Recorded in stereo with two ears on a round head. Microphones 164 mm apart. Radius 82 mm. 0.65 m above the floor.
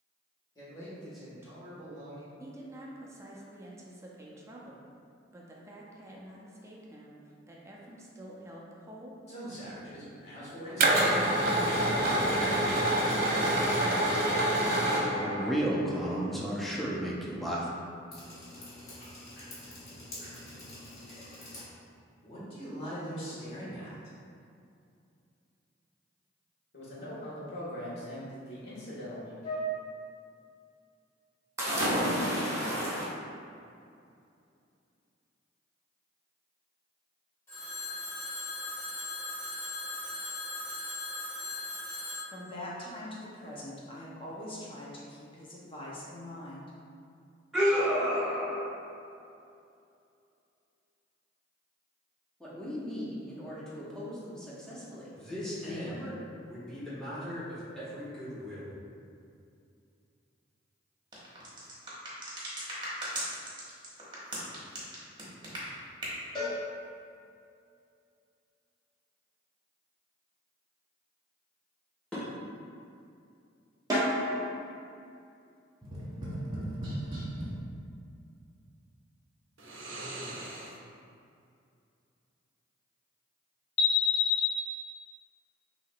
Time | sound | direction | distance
0.6 | a man speaking | 25° left (ahead or behind) | 1.6 m
2.4 | a woman speaking | 15° right (ahead or behind) | 0.5 m
9.3 | a man speaking | 40° left (ahead or behind) | 1.6 m
10.8 | a drill | 50° right (ahead or behind) | 0.9 m
15.1 | a man speaking | centre (ahead or behind) | 0.5 m
18.1 | dripping | 55° left (ahead or behind) | 1.7 m
22.2 | a man speaking | 30° left (ahead or behind) | 1.6 m
26.7 | a man speaking | 65° left (ahead or behind) | 1.5 m
29.4 | a flute | 40° left (ahead or behind) | 1.5 m
31.6 | a splash | 15° right (ahead or behind) | 0.9 m
37.5 | a phone ringing | 15° left (ahead or behind) | 1.5 m
42.3 | a woman speaking | 30° left (ahead or behind) | 0.8 m
47.5 | a scream | 5° right (ahead or behind) | 1.8 m
52.4 | a woman speaking | 5° left (ahead or behind) | 0.9 m
55.1 | a man speaking | 5° left (ahead or behind) | 1.5 m
61.1 | a crack | 25° right (ahead or behind) | 1.1 m
66.3 | a cowbell | 25° left (ahead or behind) | 1.0 m
72.1 | dishes clattering | 5° left (ahead or behind) | 1.6 m
73.9 | a snare drum | 20° right (ahead or behind) | 1.2 m
75.8 | tapping | 25° right (ahead or behind) | 0.9 m
79.6 | snoring | 75° right (ahead or behind) | 0.7 m
83.8 | an alarm | 70° left (ahead or behind) | 0.9 m